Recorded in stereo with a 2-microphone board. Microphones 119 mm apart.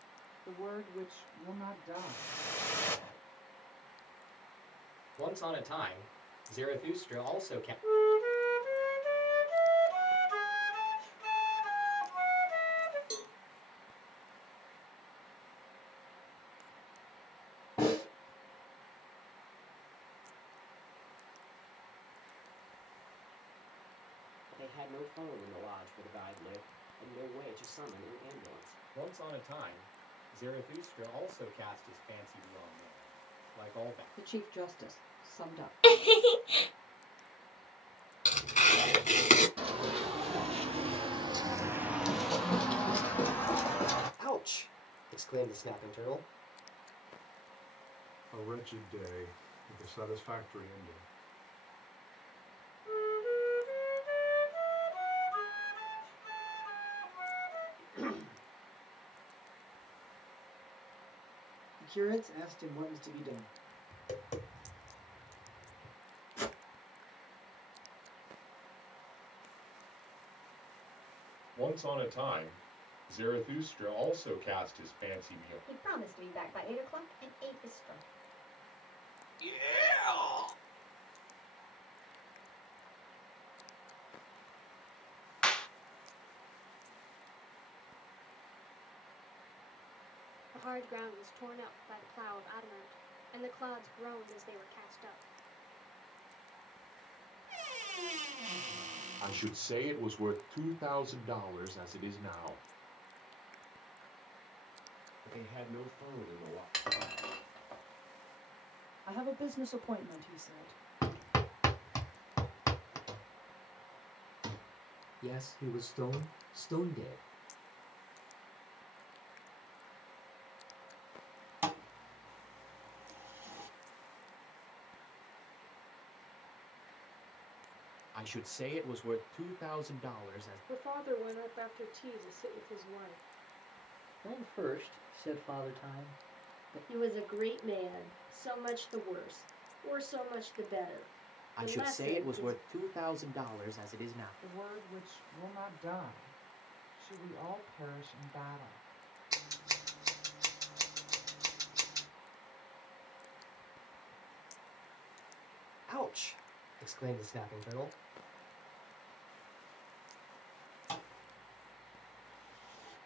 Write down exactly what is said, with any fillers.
The word which will not die. Once on a time, Zarathustra also came. They had no phone in the lodge where the guide lived, and no way to summon an ambulance. Once on a time, Zarathustra also cast his fancy beyond man, like all that. The Chief Justice summed up. Ouch! Exclaimed the snapping turtle. A wretched day with a satisfactory ending. The curates asked him what was to be done. Once on a time, Zarathustra also cast his fancy beyond. He promised to be back by eight o'clock, and eight is struck. Yeah! The hard ground was torn up by the plow of adamant, and the clods groaned as they were cast up. I should say it was worth two thousand dollars as it is now. They had no phone in the lot. I have a business appointment, he said. Yes, he was stone, stone dead. I should say it was worth two thousand dollars as... The father went up after tea to sit with his wife. Not the first, said Father Time. But he was a great man. So much the worse, or so much the better. The I should say it was is... worth two thousand dollars as it is now. The word which will not die. Should we all perish in battle? Ouch! Exclaimed the snapping turtle.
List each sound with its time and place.
0.5 s a woman speaking: 25° left (ahead or behind), 0.8 m; by 2.4 s 45° right (ahead or behind), 1.7 m
1.9 s a whoosh: 15° left (ahead or behind), 0.7 m
5.2 s a man speaking: 5° left (ahead or behind), 2 m
7.8 s a flute: centre (ahead or behind), 1.5 m
13.1 s a cowbell: 5° right (ahead or behind), 0.9 m
17.8 s a snare drum: 20° left (ahead or behind), 1.8 m
24.5 s a man speaking: 35° right (ahead or behind), 1.2 m
28.9 s a man speaking: 30° right (ahead or behind), 1.3 m
34.2 s a woman speaking: 30° left (ahead or behind), 1.4 m
35.8 s a giggle: 45° left (ahead or behind), 0.6 m
38.2 s tearing paper: 85° left, 1.3 m
39.6 s running footsteps: 45° right (ahead or behind), 1.1 m; by 44.1 s 20° left (ahead or behind), 1.6 m
44.2 s a man speaking: 35° left (ahead or behind), 1.0 m
48.3 s a man speaking: 5° right (ahead or behind), 1.4 m
52.9 s a flute: 20° left (ahead or behind), 2 m
57.8 s a cough: 5° left (ahead or behind), 1.4 m
61.8 s a man speaking: 35° right (ahead or behind), 1.6 m
63.9 s tapping: 70° left (ahead or behind), 1.2 m
66.4 s a whoosh: 20° left (ahead or behind), 1.4 m
71.6 s a man speaking: 40° right (ahead or behind), 1.8 m
75.7 s a woman speaking: 10° left (ahead or behind), 2 m
79.4 s a shout: 35° left (ahead or behind), 1.1 m
85.4 s a clap: 5° left (ahead or behind), 0.5 m
90.5 s a woman speaking: 25° right (ahead or behind), 0.8 m
97.5 s a squeak: 70° right (ahead or behind), 0.6 m
99.2 s a man speaking: 45° right (ahead or behind), 1.0 m
105.2 s a man speaking: 50° right (ahead or behind), 1.8 m
106.7 s dishes clattering: 5° right (ahead or behind), 1.2 m
109.1 s a woman speaking: 50° right (ahead or behind), 1.5 m
111.0 s hammering: 25° left (ahead or behind), 1.1 m
113.1 s an alarm clock: 35° right (ahead or behind), 0.7 m
115.2 s a man speaking: 35° left (ahead or behind), 1.1 m
121.6 s a thud: 15° right (ahead or behind), 0.7 m
128.1 s a man speaking: centre (ahead or behind), 0.8 m
130.7 s a woman speaking: 45° right (ahead or behind), 1.0 m
134.2 s a man speaking: 15° right (ahead or behind), 0.9 m
136.9 s a woman speaking: 40° right (ahead or behind), 1.4 m
141.6 s a man speaking: 25° right (ahead or behind), 0.7 m
144.4 s a woman speaking: 45° right (ahead or behind), 1.8 m
149.3 s scissors: 30° right (ahead or behind), 1.0 m
155.9 s a man speaking: 10° right (ahead or behind), 1.4 m
160.9 s a thud: 20° left (ahead or behind), 1.9 m